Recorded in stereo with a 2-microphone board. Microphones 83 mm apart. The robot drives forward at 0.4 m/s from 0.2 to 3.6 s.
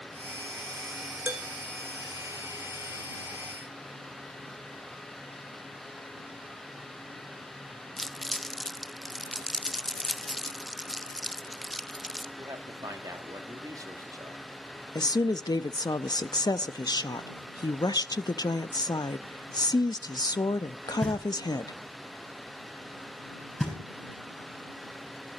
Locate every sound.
1.3 s dishes clattering: 25° right (ahead or behind), 2.5 m
8.0 s crumpling: 5° left (ahead or behind), 0.7 m
12.4 s a man speaking: 45° right (ahead or behind), 1.9 m
14.9 s a woman speaking: 50° left (ahead or behind), 0.6 m
21.0 s knocking: 10° left (ahead or behind), 8.5 m